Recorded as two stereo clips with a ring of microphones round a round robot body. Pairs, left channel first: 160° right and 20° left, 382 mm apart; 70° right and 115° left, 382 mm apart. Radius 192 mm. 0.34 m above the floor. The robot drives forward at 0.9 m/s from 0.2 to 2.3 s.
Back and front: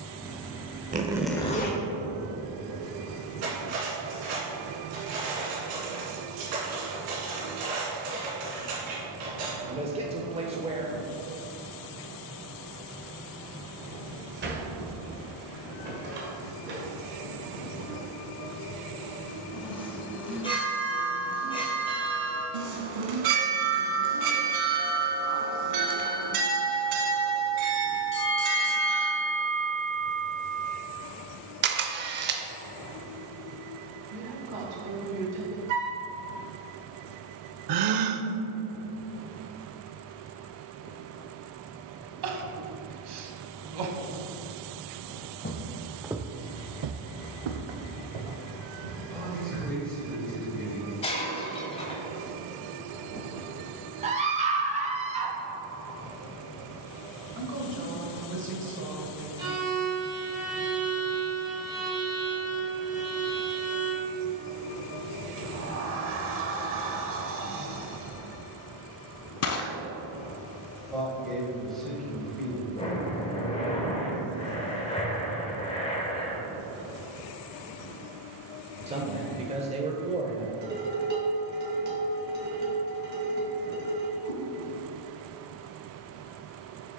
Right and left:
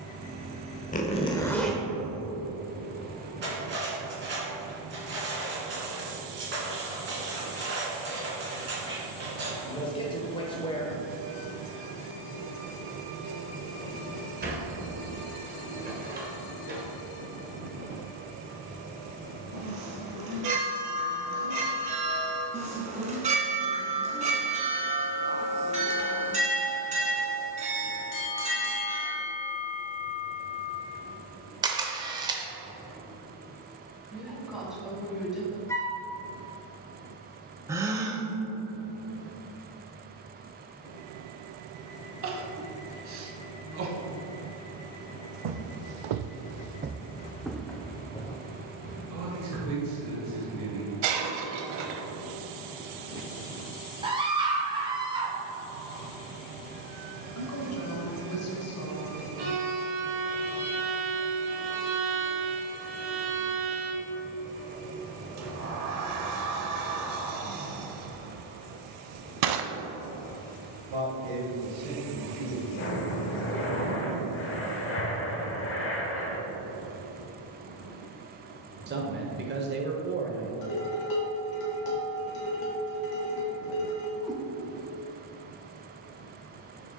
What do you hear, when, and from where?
0.9 s a zipper: 20° right, 0.9 m; by 1.9 s 165° right, 0.9 m
3.4 s cutlery clinking: 50° left, 2.5 m
9.7 s a man speaking: 15° right, 0.8 m
14.4 s a sliding door: 65° left, 1.6 m
19.5 s a chime: 125° left, 2 m
22.5 s a chime: 40° left, 1.3 m
28.1 s a bell: 80° right, 2.5 m
31.6 s a camera shutter: 45° left, 0.6 m
34.1 s a woman speaking: 25° left, 2 m
35.7 s a flute: 15° left, 1.4 m
37.7 s a gasp: 30° left, 0.5 m
42.2 s crying: 55° left, 0.9 m
45.4 s footsteps: 135° left, 1.0 m; by 49.8 s straight ahead, 2.5 m
49.1 s a man speaking: 115° left, 1.7 m
51.0 s breaking glass: 130° left, 0.9 m
54.0 s a scream: 60° left, 0.8 m
57.4 s a woman speaking: 30° right, 1.4 m
59.4 s a violin: 100° left, 2 m
65.4 s a sliding door: 70° left, 0.9 m
69.4 s crushing: 145° left, 0.7 m
70.8 s a man speaking: 115° left, 1.9 m
72.7 s breathing: 95° right, 1.0 m
78.9 s a man speaking: 80° left, 1.1 m
80.6 s dishes clattering: 40° right, 1.9 m
84.2 s a cat meowing: 155° right, 1.3 m